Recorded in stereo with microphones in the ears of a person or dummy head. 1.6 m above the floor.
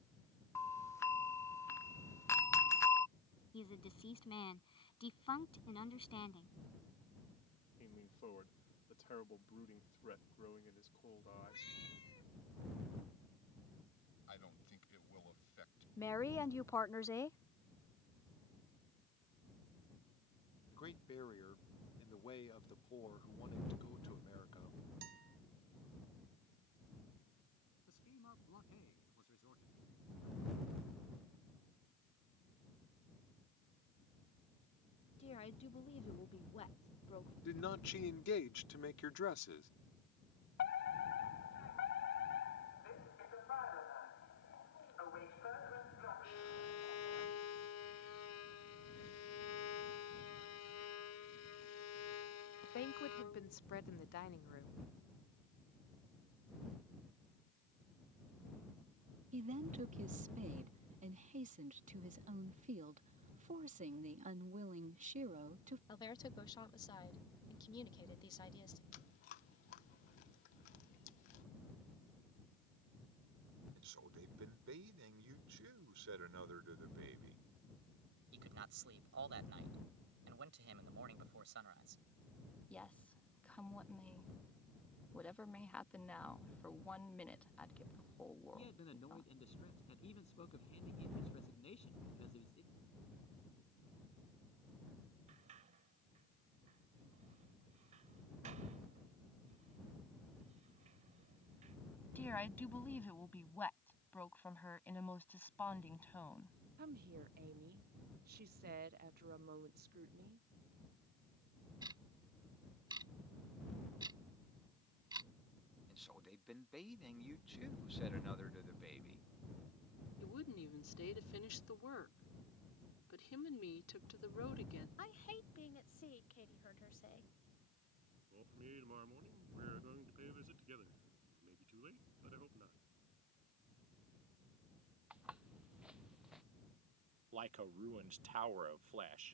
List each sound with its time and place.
0.6 s a doorbell: 15° left (ahead or behind)
3.5 s a woman speaking: 30° left (ahead or behind)
7.8 s a man speaking: 40° left (ahead or behind)
11.4 s a cat meowing: 30° left (ahead or behind)
14.3 s a man speaking: 75° left (ahead or behind)
16.0 s a woman speaking: 15° left (ahead or behind)
20.7 s a man speaking: 30° left (ahead or behind)
25.0 s a guitar: 50° right (ahead or behind)
27.9 s a man speaking: 80° left
35.2 s a woman speaking: 35° left (ahead or behind)
37.5 s a man speaking: 65° left (ahead or behind)
40.6 s a fire alarm: 65° left (ahead or behind)
46.2 s a violin: 85° left
52.6 s a woman speaking: 60° left (ahead or behind)
59.3 s a woman speaking: 40° right (ahead or behind)
65.9 s a woman speaking: 25° left (ahead or behind)
68.9 s chewing: 45° left (ahead or behind)
73.8 s a man speaking: 75° right (ahead or behind)
78.3 s a man speaking: 65° right (ahead or behind)
82.7 s a woman speaking: 10° left (ahead or behind)
88.5 s a man speaking: 35° left (ahead or behind)
95.3 s a sliding door: 40° right (ahead or behind)
102.2 s a woman speaking: 10° left (ahead or behind)
106.8 s a woman speaking: 50° right (ahead or behind)
111.8 s ticking: 25° right (ahead or behind)
115.9 s a man speaking: centre (ahead or behind)
120.2 s a woman speaking: 85° left
125.0 s a woman speaking: 45° left (ahead or behind)
128.3 s a man speaking: 40° right (ahead or behind)
135.1 s footsteps: 5° right (ahead or behind); by 136.4 s centre (ahead or behind)
137.3 s a man speaking: 45° right (ahead or behind)